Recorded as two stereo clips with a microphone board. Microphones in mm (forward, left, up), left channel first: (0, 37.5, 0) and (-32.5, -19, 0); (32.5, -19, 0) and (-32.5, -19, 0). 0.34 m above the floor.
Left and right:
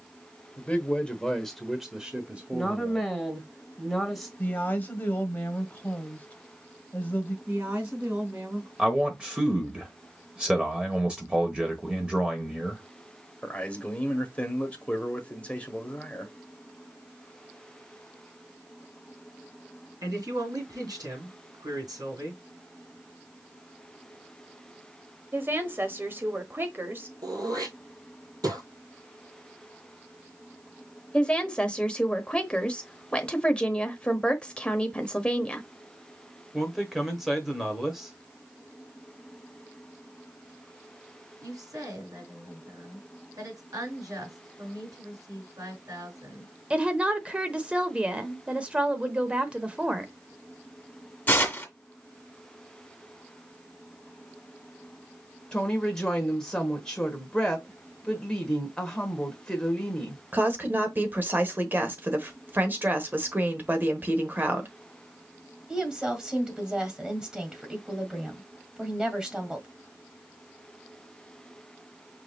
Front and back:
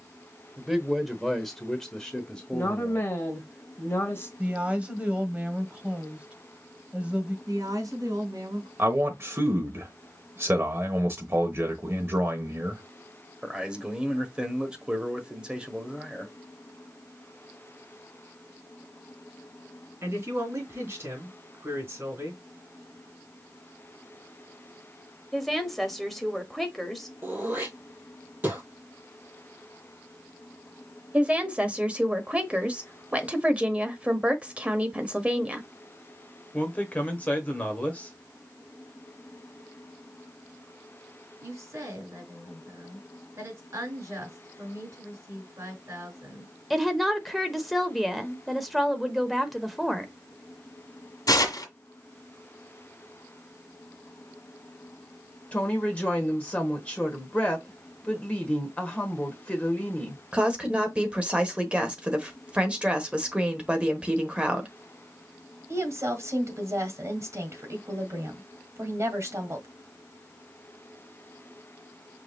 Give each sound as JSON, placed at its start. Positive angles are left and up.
{"t": 0.6, "sound": "a man speaking", "azimuth_deg": 100, "distance_m": 1.2}
{"t": 2.5, "sound": "a woman speaking", "azimuth_deg": -25, "distance_m": 1.8}
{"t": 4.4, "sound": "a woman speaking", "azimuth_deg": 115, "distance_m": 1.4}
{"t": 7.5, "sound": "a woman speaking", "azimuth_deg": -170, "distance_m": 2.0}
{"t": 8.8, "sound": "a man speaking", "azimuth_deg": 175, "distance_m": 1.0}
{"t": 13.4, "sound": "a man speaking", "azimuth_deg": 115, "distance_m": 1.2}
{"t": 20.0, "sound": "a man speaking", "azimuth_deg": -130, "distance_m": 3.0}
{"t": 25.3, "sound": "a woman speaking", "azimuth_deg": -85, "distance_m": 1.2}
{"t": 27.2, "sound": "throat clearing", "azimuth_deg": -120, "distance_m": 1.7}
{"t": 31.1, "sound": "a woman speaking", "azimuth_deg": 125, "distance_m": 1.0}
{"t": 36.5, "sound": "a man speaking", "azimuth_deg": -35, "distance_m": 1.5}
{"t": 41.4, "sound": "a woman speaking", "azimuth_deg": -140, "distance_m": 3.5}
{"t": 46.7, "sound": "a woman speaking", "azimuth_deg": -90, "distance_m": 0.8}
{"t": 51.3, "sound": "tearing paper", "azimuth_deg": 0, "distance_m": 1.5}
{"t": 55.5, "sound": "a woman speaking", "azimuth_deg": 0, "distance_m": 1.3}
{"t": 60.3, "sound": "a woman speaking", "azimuth_deg": -125, "distance_m": 1.2}
{"t": 65.7, "sound": "a woman speaking", "azimuth_deg": 165, "distance_m": 1.7}